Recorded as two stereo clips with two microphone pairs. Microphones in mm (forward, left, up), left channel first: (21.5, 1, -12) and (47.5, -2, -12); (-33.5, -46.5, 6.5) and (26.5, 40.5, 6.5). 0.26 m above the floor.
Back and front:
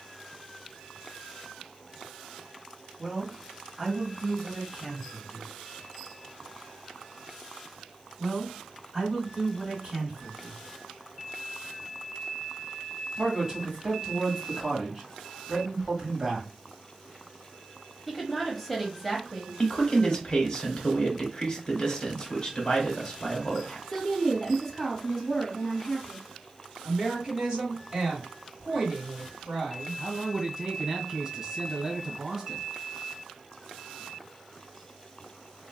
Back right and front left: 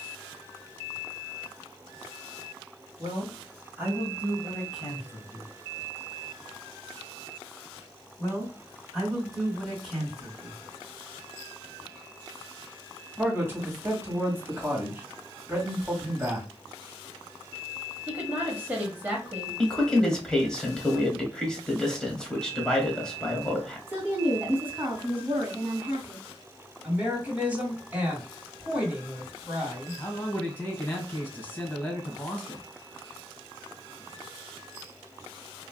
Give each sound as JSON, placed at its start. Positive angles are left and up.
{"t": 3.0, "sound": "a man speaking", "azimuth_deg": 50, "distance_m": 1.2}
{"t": 8.2, "sound": "a man speaking", "azimuth_deg": -35, "distance_m": 1.9}
{"t": 13.2, "sound": "a man speaking", "azimuth_deg": 5, "distance_m": 1.4}
{"t": 18.1, "sound": "a woman speaking", "azimuth_deg": 90, "distance_m": 0.9}
{"t": 19.6, "sound": "a man speaking", "azimuth_deg": 160, "distance_m": 1.2}
{"t": 23.9, "sound": "a woman speaking", "azimuth_deg": 115, "distance_m": 1.4}
{"t": 26.8, "sound": "a woman speaking", "azimuth_deg": -10, "distance_m": 1.9}
{"t": 30.0, "sound": "a man speaking", "azimuth_deg": -60, "distance_m": 1.5}